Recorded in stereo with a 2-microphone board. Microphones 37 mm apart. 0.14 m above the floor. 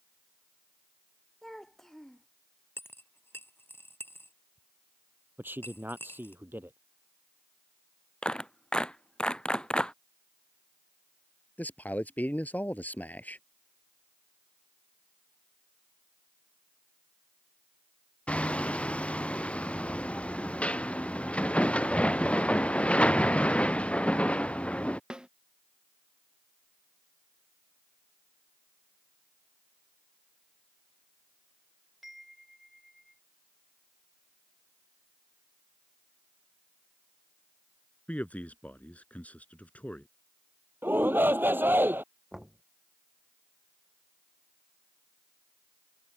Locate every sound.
1.4 s a child speaking: 5° left (ahead or behind)
2.8 s a dropped coin: 85° left
5.4 s a man speaking: 70° right (ahead or behind)
8.2 s a clap: 25° left (ahead or behind)
11.6 s a man speaking: 45° left (ahead or behind)
18.3 s hammering: 30° left (ahead or behind)
25.1 s a snare drum: 25° right (ahead or behind)
32.0 s a chime: 10° right (ahead or behind)
38.1 s a man speaking: 45° left (ahead or behind)
40.8 s a shout: 65° right (ahead or behind)
42.3 s knocking: 10° right (ahead or behind)